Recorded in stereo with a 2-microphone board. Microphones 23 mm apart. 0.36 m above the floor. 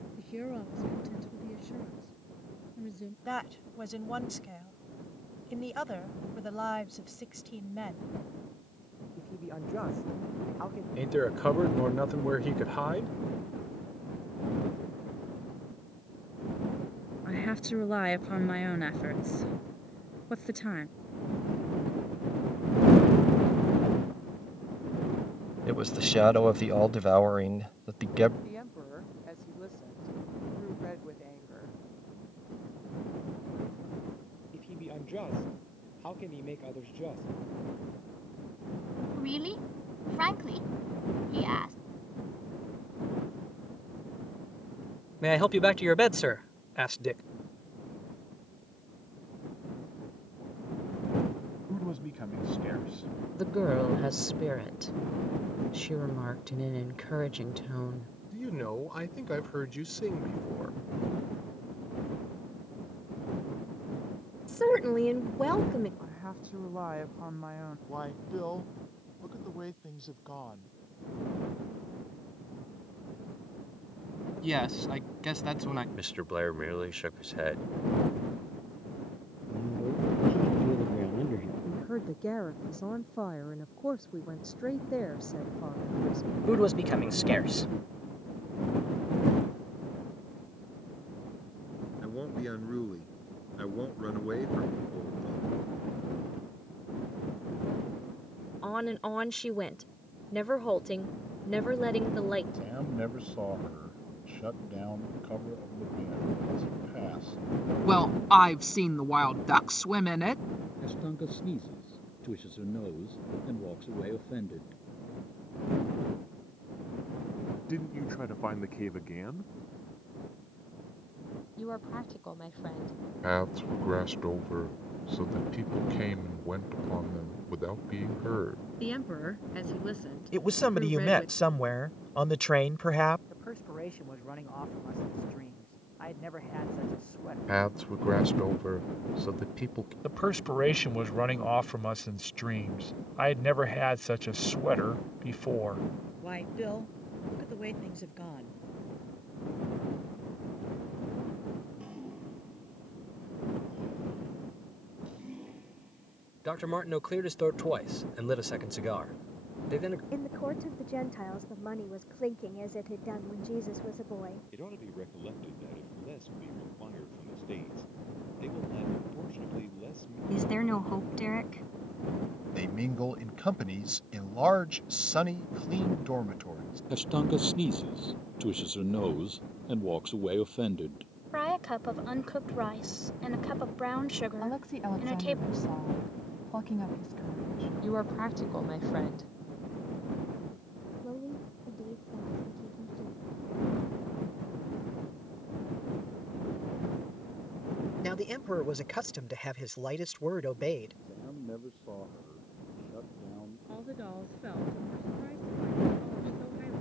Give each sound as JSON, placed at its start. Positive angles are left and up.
{"t": 0.2, "sound": "a woman speaking", "side_deg": -25}
{"t": 3.2, "sound": "a woman speaking", "side_deg": -5}
{"t": 9.2, "sound": "a man speaking", "side_deg": -10}
{"t": 11.0, "sound": "a man speaking", "side_deg": -15}
{"t": 17.2, "sound": "a woman speaking", "side_deg": 25}
{"t": 25.7, "sound": "a man speaking", "side_deg": -30}
{"t": 28.4, "sound": "a woman speaking", "side_deg": 30}
{"t": 34.5, "sound": "a man speaking", "side_deg": 50}
{"t": 39.2, "sound": "a woman speaking", "side_deg": -60}
{"t": 45.2, "sound": "a man speaking", "side_deg": 20}
{"t": 51.7, "sound": "a man speaking", "side_deg": -50}
{"t": 53.3, "sound": "a woman speaking", "side_deg": -25}
{"t": 58.3, "sound": "a man speaking", "side_deg": 15}
{"t": 64.5, "sound": "a woman speaking", "side_deg": 20}
{"t": 66.0, "sound": "a woman speaking", "side_deg": -80}
{"t": 67.9, "sound": "a man speaking", "side_deg": 35}
{"t": 74.4, "sound": "a man speaking", "side_deg": -20}
{"t": 76.0, "sound": "a man speaking", "side_deg": -35}
{"t": 79.5, "sound": "a man speaking", "side_deg": 75}
{"t": 81.7, "sound": "a woman speaking", "side_deg": 35}
{"t": 86.5, "sound": "a man speaking", "side_deg": 15}
{"t": 92.0, "sound": "a man speaking", "side_deg": 10}
{"t": 98.6, "sound": "a woman speaking", "side_deg": 20}
{"t": 102.5, "sound": "a man speaking", "side_deg": -55}
{"t": 107.8, "sound": "a woman speaking", "side_deg": 10}
{"t": 110.8, "sound": "a man speaking", "side_deg": 60}
{"t": 117.7, "sound": "a man speaking", "side_deg": 75}
{"t": 121.6, "sound": "a woman speaking", "side_deg": 55}
{"t": 123.2, "sound": "a man speaking", "side_deg": -20}
{"t": 128.8, "sound": "a woman speaking", "side_deg": 55}
{"t": 130.3, "sound": "a man speaking", "side_deg": 40}
{"t": 133.3, "sound": "a man speaking", "side_deg": 60}
{"t": 137.5, "sound": "a man speaking", "side_deg": -30}
{"t": 140.0, "sound": "a man speaking", "side_deg": 20}
{"t": 146.2, "sound": "a man speaking", "side_deg": 55}
{"t": 151.7, "sound": "dripping", "side_deg": -60}
{"t": 156.4, "sound": "a man speaking", "side_deg": -10}
{"t": 160.1, "sound": "a woman speaking", "side_deg": 65}
{"t": 164.5, "sound": "a man speaking", "side_deg": 55}
{"t": 170.3, "sound": "a woman speaking", "side_deg": 45}
{"t": 172.6, "sound": "a man speaking", "side_deg": -55}
{"t": 176.9, "sound": "a man speaking", "side_deg": -35}
{"t": 181.3, "sound": "a woman speaking", "side_deg": -20}
{"t": 184.4, "sound": "a woman speaking", "side_deg": 20}
{"t": 187.8, "sound": "a woman speaking", "side_deg": 5}
{"t": 191.0, "sound": "a woman speaking", "side_deg": 5}
{"t": 198.0, "sound": "a man speaking", "side_deg": 20}
{"t": 201.0, "sound": "a man speaking", "side_deg": 30}
{"t": 203.7, "sound": "a woman speaking", "side_deg": -80}